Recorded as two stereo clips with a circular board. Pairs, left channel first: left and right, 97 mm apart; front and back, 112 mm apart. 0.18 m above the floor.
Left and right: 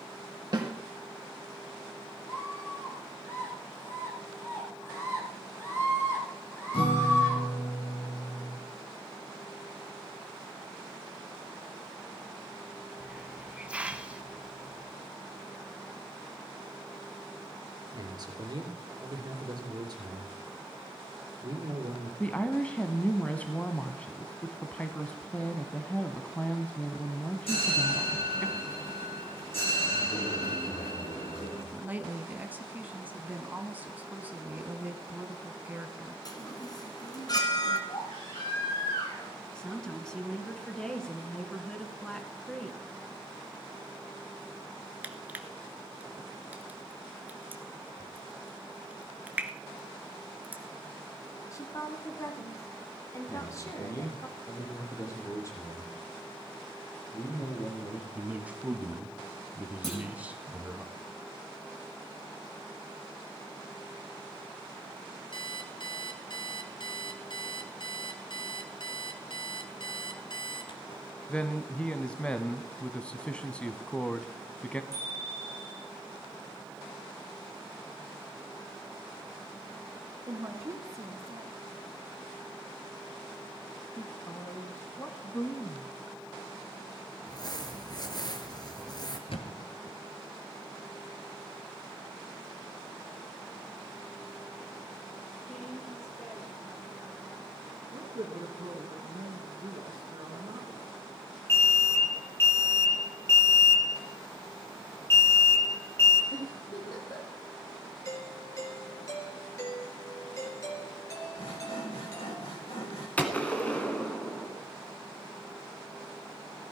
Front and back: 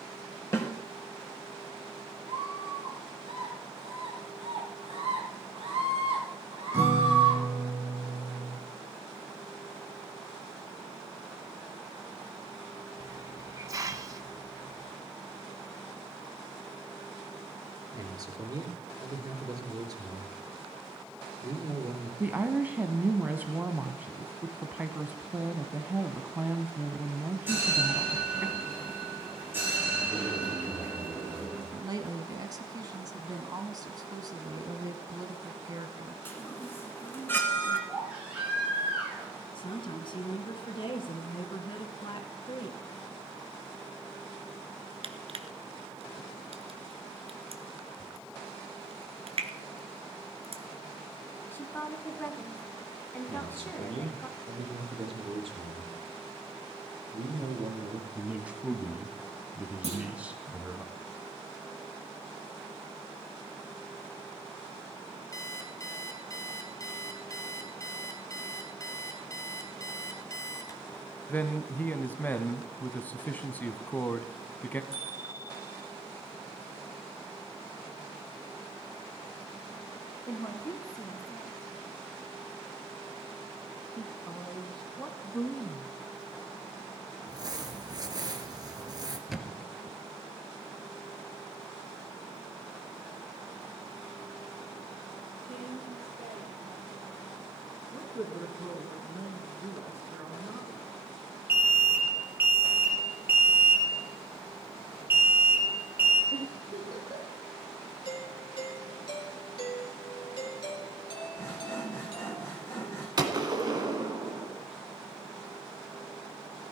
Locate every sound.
0.5 s a snare drum: 60° right, 2.5 m
2.3 s a scream: 150° left, 6.5 m
6.7 s a guitar: 110° left, 1.8 m
13.0 s a hiss: 155° right, 0.9 m
17.9 s a man speaking: 130° right, 3 m
22.2 s a woman speaking: 135° left, 1.0 m
27.5 s a bell: 105° left, 8 m
31.7 s a woman speaking: 150° right, 1.4 m
36.2 s a chime: 65° left, 1.9 m
37.9 s a baby crying: 100° left, 8.5 m
39.5 s a woman speaking: 10° left, 2 m
45.0 s crushing: 160° right, 1.4 m
51.5 s a woman speaking: 60° left, 1.8 m
53.3 s a man speaking: 145° left, 4.5 m
58.1 s a man speaking: 130° right, 1.2 m
59.8 s a clunk: 175° left, 8.5 m
65.3 s an alarm clock: 60° left, 1.4 m
71.3 s a man speaking: 35° left, 1.0 m
74.9 s a bicycle bell: 150° left, 9 m
80.3 s a woman speaking: 40° right, 2.5 m
84.0 s a woman speaking: 75° left, 1.1 m
87.3 s crumpling: 130° left, 1.7 m
89.3 s a thud: 90° left, 1.3 m
95.5 s a woman speaking: 175° left, 5 m
97.9 s a man speaking: 115° right, 2.5 m
101.5 s an alarm: 120° left, 2.5 m
106.3 s a giggle: 130° left, 4.5 m
108.0 s a doorbell: 40° left, 4 m
111.4 s sawing: 70° left, 5 m
113.2 s a gunshot: 155° left, 2 m